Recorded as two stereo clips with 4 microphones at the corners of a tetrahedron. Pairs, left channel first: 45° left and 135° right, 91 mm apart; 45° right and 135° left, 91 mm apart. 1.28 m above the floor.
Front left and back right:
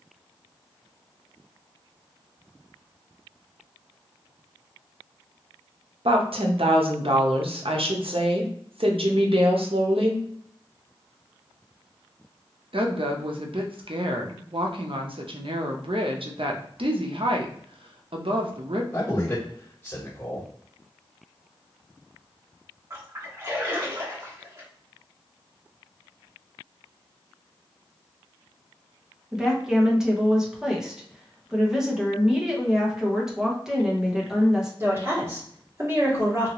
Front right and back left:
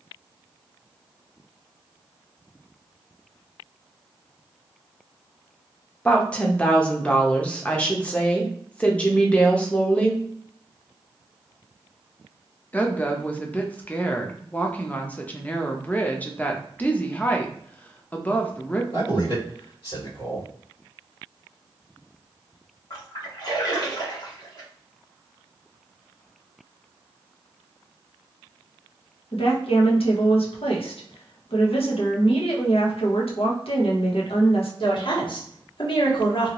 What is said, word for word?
"'Bout ten thousand dollars, I should say," said Jimmie Dale slowly. Gub-Gub was a bit scared, walking on such a narrow bridge at that dizzy height above the river. "I believe it," said Nicole. The backgammon table was placed, but a visitor immediately afterwards walked in and made it unnecessary. "So it has. A miracle wrought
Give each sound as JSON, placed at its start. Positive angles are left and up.
{"t": 6.0, "sound": "a woman speaking", "azimuth_deg": -120, "distance_m": 0.7}
{"t": 12.7, "sound": "a woman speaking", "azimuth_deg": -120, "distance_m": 0.6}
{"t": 18.9, "sound": "a man speaking", "azimuth_deg": -30, "distance_m": 1.9}
{"t": 22.9, "sound": "a splash", "azimuth_deg": -80, "distance_m": 1.3}
{"t": 29.3, "sound": "a woman speaking", "azimuth_deg": -50, "distance_m": 1.0}
{"t": 34.8, "sound": "a woman speaking", "azimuth_deg": -75, "distance_m": 1.5}